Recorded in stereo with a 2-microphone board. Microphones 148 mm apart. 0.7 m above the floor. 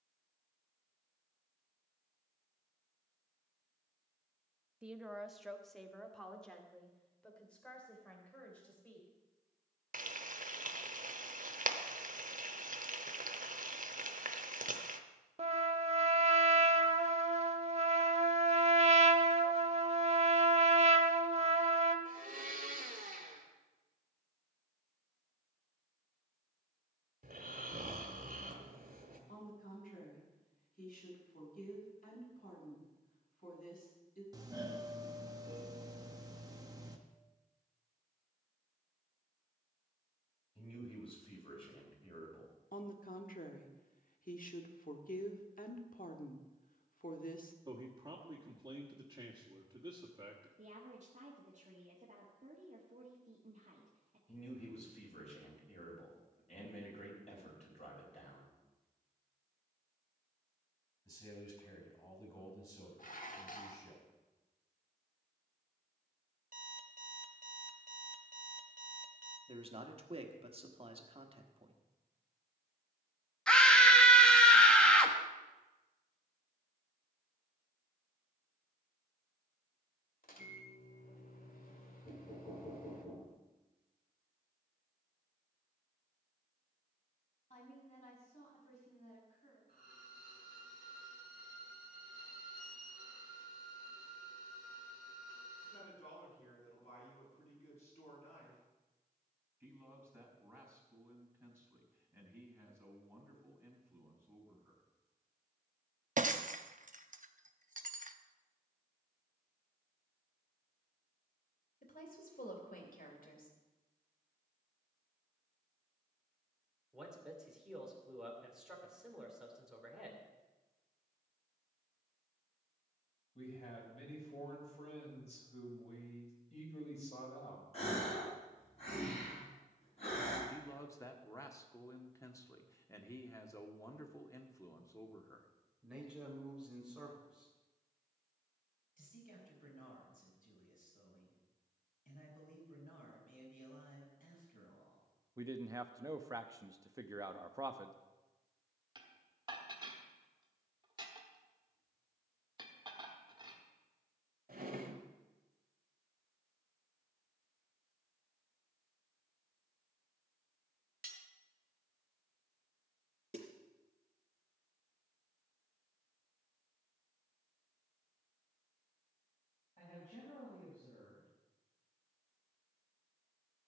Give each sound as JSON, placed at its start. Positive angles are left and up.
{"t": 4.8, "sound": "a woman speaking", "side_deg": -10, "distance_m": 0.8}
{"t": 9.9, "sound": "frying", "side_deg": -65, "distance_m": 0.8}
{"t": 15.4, "sound": "a trumpet", "side_deg": -45, "distance_m": 0.7}
{"t": 22.1, "sound": "a blender", "side_deg": -70, "distance_m": 1.6}
{"t": 27.2, "sound": "snoring", "side_deg": -80, "distance_m": 1.7}
{"t": 29.3, "sound": "a woman speaking", "side_deg": 65, "distance_m": 6.0}
{"t": 34.3, "sound": "a doorbell", "side_deg": -25, "distance_m": 1.0}
{"t": 40.5, "sound": "a man speaking", "side_deg": 40, "distance_m": 3.5}
{"t": 42.7, "sound": "a woman speaking", "side_deg": 70, "distance_m": 1.3}
{"t": 47.6, "sound": "a man speaking", "side_deg": -25, "distance_m": 1.4}
{"t": 50.6, "sound": "a woman speaking", "side_deg": -50, "distance_m": 1.7}
{"t": 54.3, "sound": "a man speaking", "side_deg": 50, "distance_m": 4.5}
{"t": 61.0, "sound": "a man speaking", "side_deg": 30, "distance_m": 4.5}
{"t": 63.0, "sound": "dishes clattering", "side_deg": 65, "distance_m": 1.2}
{"t": 66.5, "sound": "an alarm clock", "side_deg": -70, "distance_m": 0.9}
{"t": 69.5, "sound": "a man speaking", "side_deg": -40, "distance_m": 1.3}
{"t": 73.5, "sound": "a scream", "side_deg": 5, "distance_m": 1.2}
{"t": 80.2, "sound": "a microwave", "side_deg": 75, "distance_m": 1.8}
{"t": 82.0, "sound": "knocking", "side_deg": 40, "distance_m": 6.5}
{"t": 87.5, "sound": "a woman speaking", "side_deg": 55, "distance_m": 5.5}
{"t": 89.7, "sound": "a violin", "side_deg": 65, "distance_m": 5.0}
{"t": 95.6, "sound": "a man speaking", "side_deg": 50, "distance_m": 7.5}
{"t": 99.6, "sound": "a man speaking", "side_deg": -15, "distance_m": 4.0}
{"t": 106.2, "sound": "breaking glass", "side_deg": -60, "distance_m": 0.6}
{"t": 111.8, "sound": "a woman speaking", "side_deg": 70, "distance_m": 3.0}
{"t": 116.9, "sound": "a man speaking", "side_deg": -5, "distance_m": 2.5}
{"t": 123.3, "sound": "a man speaking", "side_deg": 50, "distance_m": 4.5}
{"t": 127.7, "sound": "a gasp", "side_deg": 45, "distance_m": 4.0}
{"t": 130.5, "sound": "a man speaking", "side_deg": 20, "distance_m": 1.3}
{"t": 135.8, "sound": "a man speaking", "side_deg": -5, "distance_m": 2.5}
{"t": 139.0, "sound": "a man speaking", "side_deg": 65, "distance_m": 4.5}
{"t": 145.4, "sound": "a man speaking", "side_deg": -20, "distance_m": 0.6}
{"t": 148.9, "sound": "dishes clattering", "side_deg": -30, "distance_m": 1.4}
{"t": 154.5, "sound": "a drawer", "side_deg": -80, "distance_m": 1.2}
{"t": 161.0, "sound": "cutlery clinking", "side_deg": -85, "distance_m": 1.2}
{"t": 163.3, "sound": "a snare drum", "side_deg": -50, "distance_m": 3.0}
{"t": 169.8, "sound": "a man speaking", "side_deg": 50, "distance_m": 5.0}